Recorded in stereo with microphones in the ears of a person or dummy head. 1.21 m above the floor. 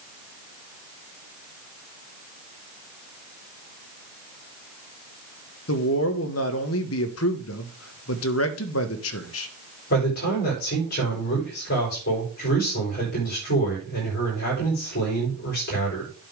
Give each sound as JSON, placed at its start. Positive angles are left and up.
{"t": 5.7, "sound": "a man speaking", "side_deg": 70, "distance_m": 1.3}
{"t": 9.9, "sound": "a man speaking", "side_deg": 50, "distance_m": 5.5}